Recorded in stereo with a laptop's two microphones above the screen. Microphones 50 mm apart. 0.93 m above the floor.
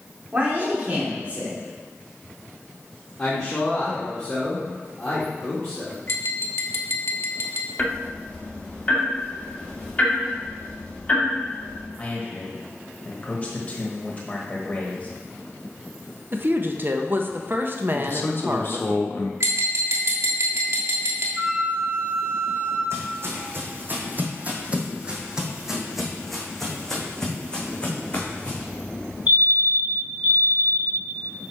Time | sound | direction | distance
0.3 | a man speaking | 30° right (ahead or behind) | 3 m
3.2 | a man speaking | 20° left (ahead or behind) | 2 m
6.1 | tapping | 55° left (ahead or behind) | 0.8 m
7.8 | ticking | 25° left (ahead or behind) | 1.9 m
12.0 | a man speaking | 25° left (ahead or behind) | 1.1 m
16.3 | a woman speaking | 45° right (ahead or behind) | 0.6 m
17.9 | a man speaking | 45° left (ahead or behind) | 1.2 m
19.4 | tapping | 65° right (ahead or behind) | 1.0 m
21.4 | a flute | 50° right (ahead or behind) | 1.8 m
22.9 | footsteps | 55° right (ahead or behind) | 2 m
29.3 | a fire alarm | 30° right (ahead or behind) | 2.0 m